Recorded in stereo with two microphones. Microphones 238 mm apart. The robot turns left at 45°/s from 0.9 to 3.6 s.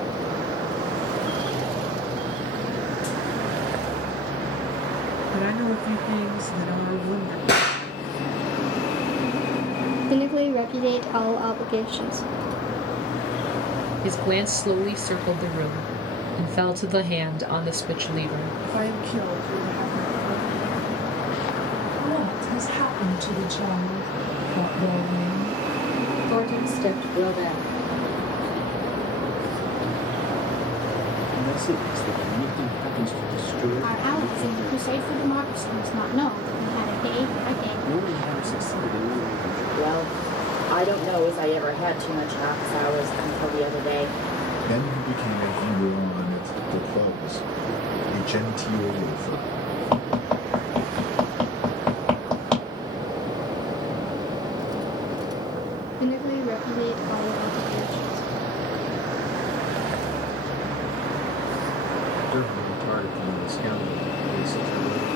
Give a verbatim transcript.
But I know a few things that are wonderful. Cynically repudiate all obligations. His glance slowly circled the room and fell to the hand on the switch lever. If I am killed, you will have no problem. What has happened to the child? Thought Baldwin. Thornton stepped well back. Unless it is that anything happens to destroy our allies in the crusade for democracy must not know that we had a day by day. No one has succeeded in the Well, I don't know as I ever had too much office hours until the other day. Then you became a hero on it, the clothes. A genteel loafer. Cynically repudiate all obligations. They're retarded from the scoundrel.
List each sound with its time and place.
5.3 s a woman speaking: 55° right (ahead or behind), 0.9 m
7.5 s a gunshot: 45° left (ahead or behind), 1.3 m
10.1 s a woman speaking: 25° right (ahead or behind), 0.7 m
14.0 s a woman speaking: 40° right (ahead or behind), 0.9 m
18.6 s a woman speaking: 35° right (ahead or behind), 1.1 m
22.0 s a woman speaking: 20° left (ahead or behind), 3 m
26.3 s a woman speaking: 15° left (ahead or behind), 1.9 m
31.4 s a man speaking: 20° left (ahead or behind), 1.5 m
33.8 s a woman speaking: 20° left (ahead or behind), 1.6 m
37.9 s a man speaking: 10° right (ahead or behind), 0.8 m
39.8 s a woman speaking: 15° left (ahead or behind), 2.5 m
44.6 s a man speaking: 65° left (ahead or behind), 1.3 m
49.9 s tapping: 5° left (ahead or behind), 3 m
56.0 s a woman speaking: 50° left (ahead or behind), 1.1 m
62.3 s a man speaking: 65° left (ahead or behind), 1.4 m